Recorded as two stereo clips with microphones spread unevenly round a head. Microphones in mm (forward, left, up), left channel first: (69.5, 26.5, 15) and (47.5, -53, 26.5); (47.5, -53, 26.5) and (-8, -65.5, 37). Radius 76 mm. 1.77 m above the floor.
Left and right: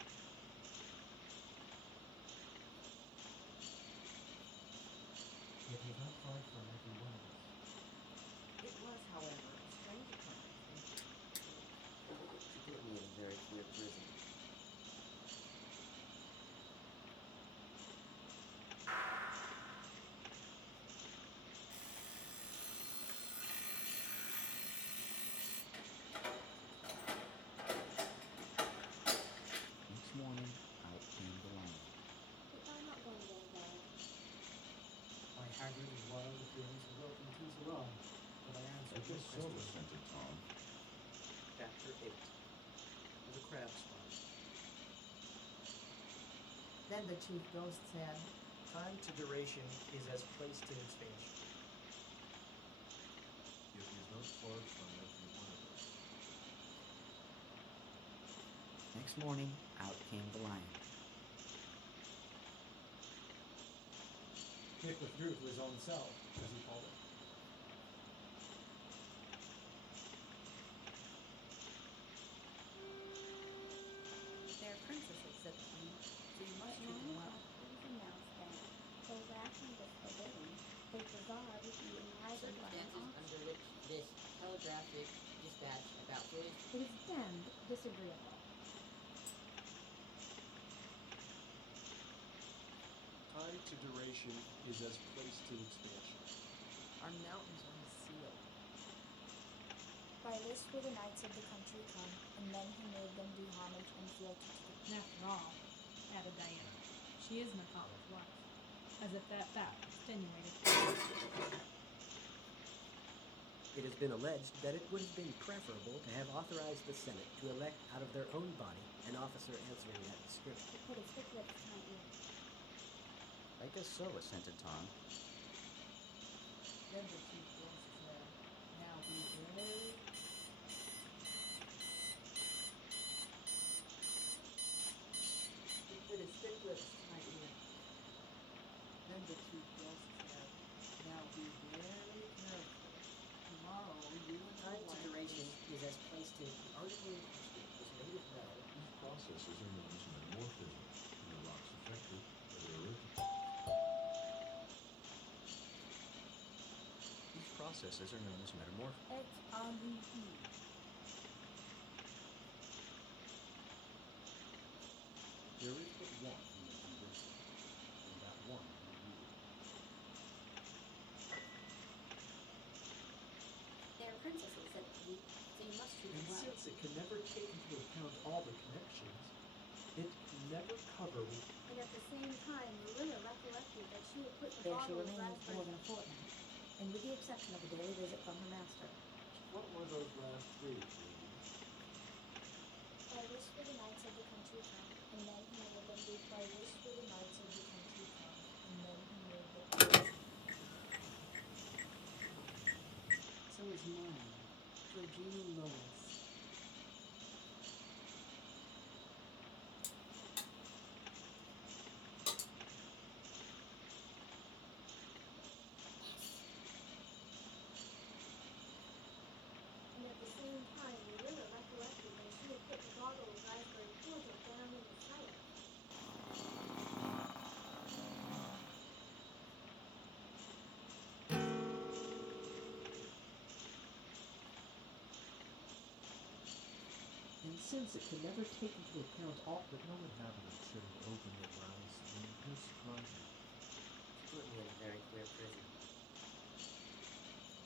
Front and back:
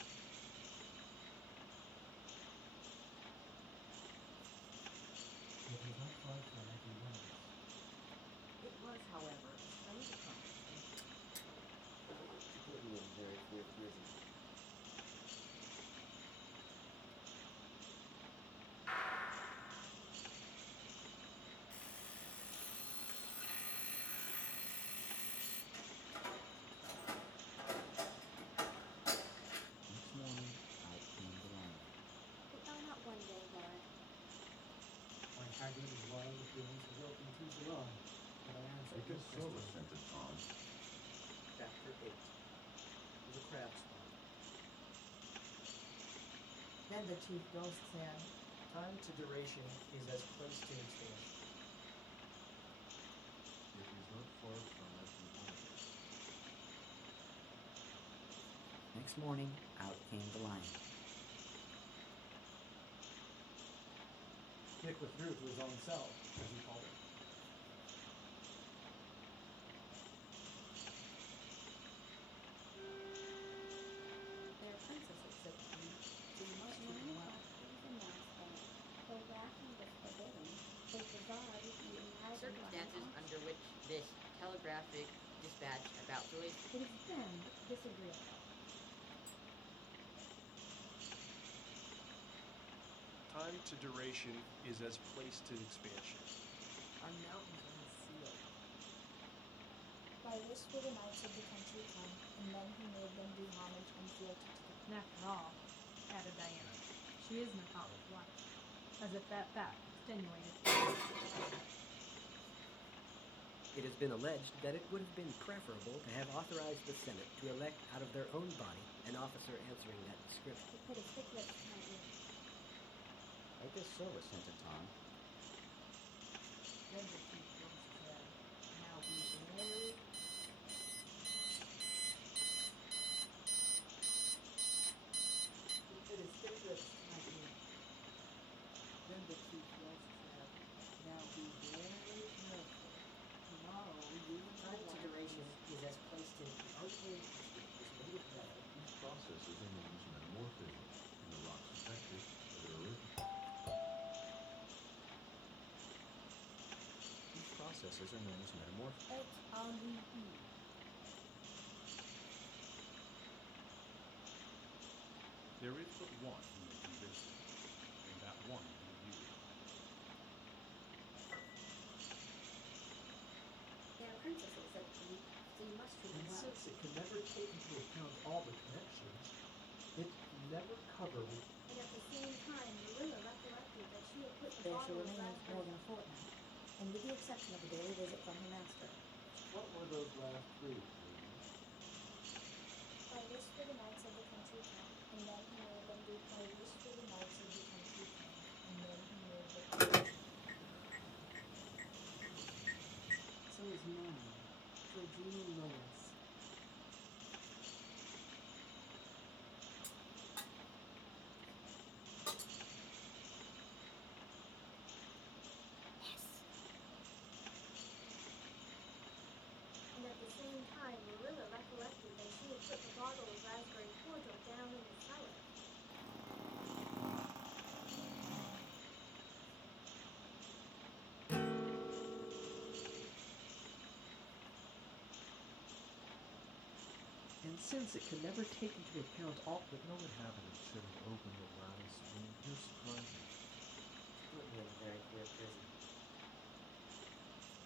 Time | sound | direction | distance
5.7 | a man speaking | 160° left | 1.5 m
8.6 | a woman speaking | 120° left | 0.9 m
11.0 | a drawer | 70° left | 1.9 m
12.5 | a man speaking | 50° left | 1.0 m
18.9 | a gunshot | 65° right | 1.4 m
21.7 | an alarm clock | 55° right | 0.9 m
25.7 | a door slam | 5° right | 3 m
29.9 | a man speaking | 55° left | 0.6 m
32.5 | a woman speaking | 90° right | 1.0 m
35.3 | a man speaking | 10° right | 3.5 m
38.9 | a man speaking | 115° left | 1.1 m
41.6 | a man speaking | 25° right | 2.5 m
46.9 | a woman speaking | 25° left | 1.1 m
48.7 | a man speaking | 20° left | 1.8 m
53.7 | a man speaking | 5° right | 2.5 m
58.9 | a man speaking | 40° right | 1.0 m
64.8 | a man speaking | 90° left | 0.9 m
66.4 | a cupboard door | 35° left | 0.8 m
72.7 | a flute | 25° left | 0.9 m
74.6 | a woman speaking | 5° left | 1.2 m
76.6 | a woman speaking | 155° left | 0.9 m
82.3 | a man speaking | 100° right | 0.9 m
86.7 | a woman speaking | 30° left | 0.5 m
89.3 | tapping | 25° left | 2 m
93.3 | a man speaking | 85° right | 0.8 m
97.0 | a woman speaking | 20° right | 0.6 m
100.2 | a woman speaking | 10° left | 0.9 m
104.9 | a woman speaking | 100° left | 0.7 m
110.6 | breaking glass | 90° left | 0.9 m
113.8 | a man speaking | 50° right | 0.7 m
120.7 | a woman speaking | 140° left | 0.5 m
123.6 | a man speaking | 35° left | 0.5 m
126.9 | a woman speaking | 80° left | 0.9 m
129.0 | an alarm clock | 130° right | 0.8 m
135.9 | a woman speaking | 155° left | 1.3 m
139.1 | a woman speaking | 35° left | 1.5 m
144.6 | a man speaking | 30° left | 2.0 m
146.6 | a man speaking | straight ahead | 1.6 m
148.7 | a man speaking | 115° left | 1.1 m
153.2 | a doorbell | 70° right | 2.5 m
157.3 | a man speaking | 10° right | 1.0 m
159.1 | a woman speaking | 150° left | 0.9 m
165.6 | a man speaking | 120° right | 0.6 m
171.3 | a piano | 85° left | 1.4 m
174.0 | a woman speaking | 65° left | 2 m
176.1 | a man speaking | 10° left | 2 m
181.7 | a woman speaking | 25° left | 1.4 m
184.6 | a woman speaking | 30° right | 1.8 m
189.5 | a man speaking | 15° right | 3 m
193.1 | a woman speaking | 25° right | 2.5 m
196.3 | a woman speaking | 5° left | 2.5 m
199.7 | an alarm | 65° left | 0.6 m
203.5 | a woman speaking | 20° right | 3 m
209.8 | a crack | 90° left | 1.1 m
216.0 | whispering | 70° right | 1.6 m
220.0 | a woman speaking | 80° right | 1.4 m
225.9 | a zipper | 160° left | 0.6 m
231.3 | a guitar | 45° right | 0.7 m
237.4 | a man speaking | 100° right | 0.6 m
239.7 | a man speaking | 60° right | 0.7 m
244.2 | a man speaking | 5° left | 2 m